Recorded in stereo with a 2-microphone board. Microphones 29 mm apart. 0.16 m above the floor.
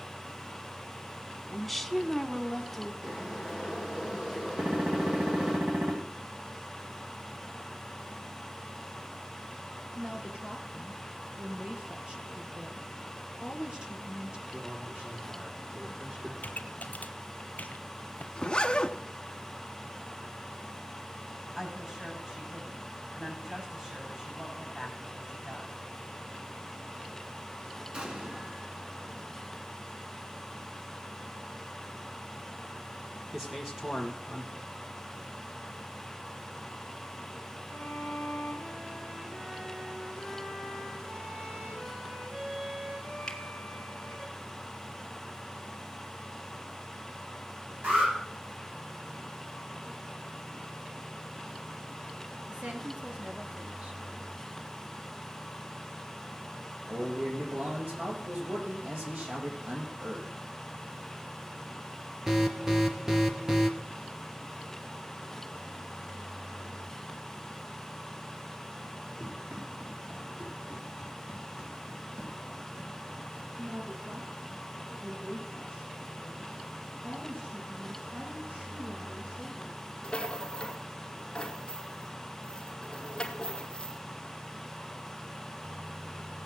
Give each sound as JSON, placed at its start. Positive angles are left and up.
{"t": 1.5, "sound": "a woman speaking", "side_deg": 0, "distance_m": 1.2}
{"t": 3.0, "sound": "boiling", "side_deg": -30, "distance_m": 4.0}
{"t": 4.6, "sound": "a gunshot", "side_deg": -85, "distance_m": 7.0}
{"t": 9.9, "sound": "a woman speaking", "side_deg": -35, "distance_m": 3.0}
{"t": 14.5, "sound": "a man speaking", "side_deg": -70, "distance_m": 8.5}
{"t": 16.4, "sound": "a pop", "side_deg": 70, "distance_m": 1.6}
{"t": 18.3, "sound": "a zipper", "side_deg": 30, "distance_m": 0.9}
{"t": 21.6, "sound": "a woman speaking", "side_deg": -25, "distance_m": 7.5}
{"t": 27.9, "sound": "an explosion", "side_deg": -40, "distance_m": 2.0}
{"t": 33.3, "sound": "a man speaking", "side_deg": -15, "distance_m": 3.5}
{"t": 37.7, "sound": "a violin", "side_deg": -75, "distance_m": 5.0}
{"t": 43.3, "sound": "a finger snap", "side_deg": 15, "distance_m": 3.0}
{"t": 47.8, "sound": "an alarm", "side_deg": -75, "distance_m": 8.5}
{"t": 52.5, "sound": "a woman speaking", "side_deg": -60, "distance_m": 3.0}
{"t": 56.9, "sound": "a man speaking", "side_deg": -80, "distance_m": 5.5}
{"t": 62.3, "sound": "an alarm", "side_deg": -15, "distance_m": 1.6}
{"t": 69.2, "sound": "running footsteps", "side_deg": -70, "distance_m": 8.0}
{"t": 73.6, "sound": "a woman speaking", "side_deg": -80, "distance_m": 8.0}
{"t": 80.0, "sound": "a rattle", "side_deg": 30, "distance_m": 2.0}